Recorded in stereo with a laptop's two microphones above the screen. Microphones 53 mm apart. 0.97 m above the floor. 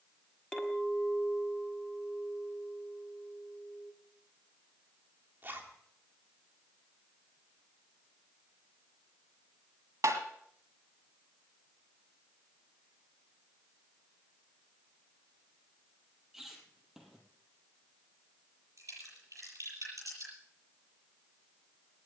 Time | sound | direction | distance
0.5 | a clink | 10° left (ahead or behind) | 1.6 m
5.4 | a zipper | 40° right (ahead or behind) | 2.5 m
10.0 | tapping | 75° right (ahead or behind) | 2 m
16.3 | a squeak | 5° right (ahead or behind) | 2 m
18.8 | a crack | 75° right (ahead or behind) | 8.5 m